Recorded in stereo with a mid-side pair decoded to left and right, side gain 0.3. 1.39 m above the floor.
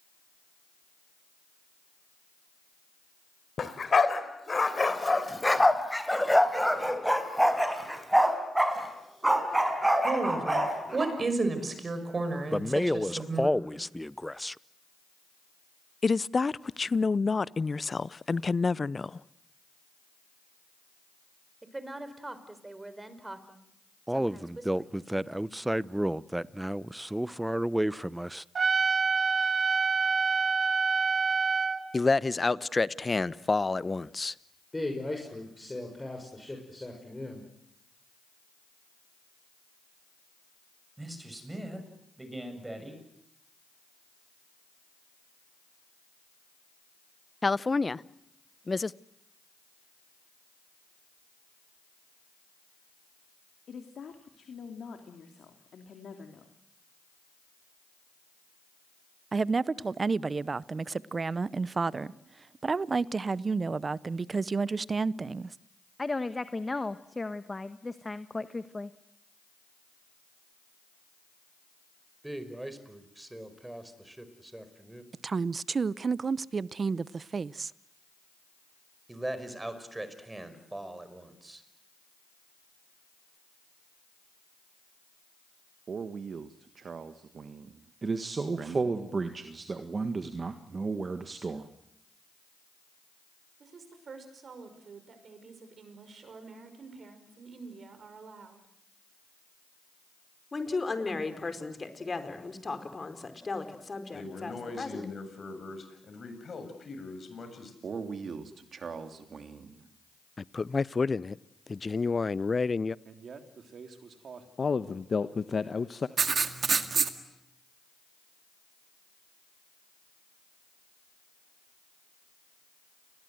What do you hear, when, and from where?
3.6 s a dog barking: 55° left, 3 m; by 11.0 s 25° right, 7.5 m
10.0 s a woman speaking: 50° right, 6 m
12.5 s a man speaking: 5° left, 0.7 m
16.0 s a woman speaking: 35° left, 0.6 m
21.6 s a woman speaking: 25° right, 4 m
24.1 s a man speaking: 15° right, 0.8 m
28.6 s a trumpet: 60° right, 2 m
31.9 s a man speaking: 25° left, 0.8 m
34.7 s a man speaking: 15° left, 6.5 m
41.0 s a man speaking: 20° right, 8 m
47.4 s a woman speaking: 30° left, 0.7 m
53.7 s a woman speaking: 65° left, 2.5 m
59.3 s a woman speaking: 45° right, 0.7 m
66.0 s a woman speaking: 20° left, 1.2 m
72.2 s a man speaking: 15° right, 5 m
75.1 s a woman speaking: 55° right, 0.7 m
79.1 s a man speaking: 25° right, 5 m
85.9 s a man speaking: 65° right, 1.4 m
88.0 s a man speaking: 50° right, 1.7 m
93.6 s a woman speaking: 65° right, 5.5 m
100.5 s a woman speaking: 30° left, 4.5 m
104.1 s a man speaking: 50° left, 7.5 m
107.8 s a man speaking: 65° right, 3 m
110.4 s a man speaking: 35° left, 0.6 m
113.0 s a man speaking: 70° right, 3.5 m
114.6 s a man speaking: 45° left, 0.9 m
116.2 s writing: 60° right, 1.9 m